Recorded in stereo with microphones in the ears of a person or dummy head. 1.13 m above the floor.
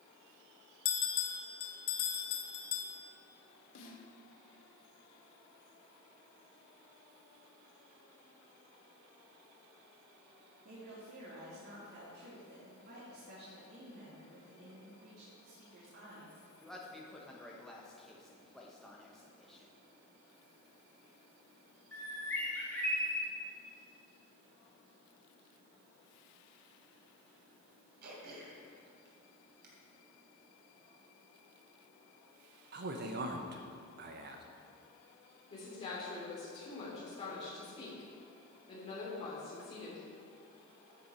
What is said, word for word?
Maybe it'll theorize not without truth that my discussion of being member didn't reach the speaker's eyes. You ought to be put under a glass case and placed on exhibition. How are they armed? I asked. Missus Dasher was too much astonished to speak, and none of us succeeded.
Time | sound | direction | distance
0.8 | a bell | 65° left (ahead or behind) | 1.4 m
3.8 | a snare drum | 80° left | 1.8 m
10.7 | a woman speaking | 60° right (ahead or behind) | 2.5 m
16.6 | a man speaking | 5° right (ahead or behind) | 1.2 m
21.9 | a bird | 5° left (ahead or behind) | 1.4 m
28.0 | throat clearing | 50° right (ahead or behind) | 3 m
32.7 | a man speaking | 55° right (ahead or behind) | 0.9 m
35.5 | a woman speaking | 30° left (ahead or behind) | 3.5 m